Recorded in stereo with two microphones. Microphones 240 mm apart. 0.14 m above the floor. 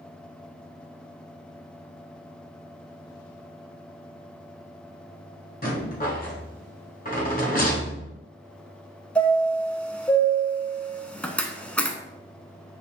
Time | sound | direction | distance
5.6 | a rattle | 40° left (ahead or behind) | 1.2 m
9.2 | a chime | 5° left (ahead or behind) | 0.5 m